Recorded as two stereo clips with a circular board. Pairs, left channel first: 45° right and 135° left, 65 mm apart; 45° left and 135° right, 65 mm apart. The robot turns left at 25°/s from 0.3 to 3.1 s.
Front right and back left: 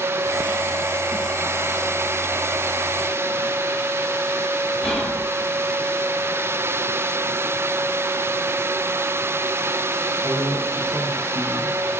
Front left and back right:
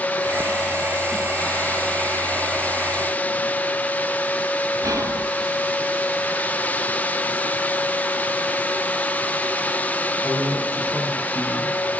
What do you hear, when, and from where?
4.8 s whispering: 110° right, 2.5 m
10.2 s a woman speaking: 100° left, 5.5 m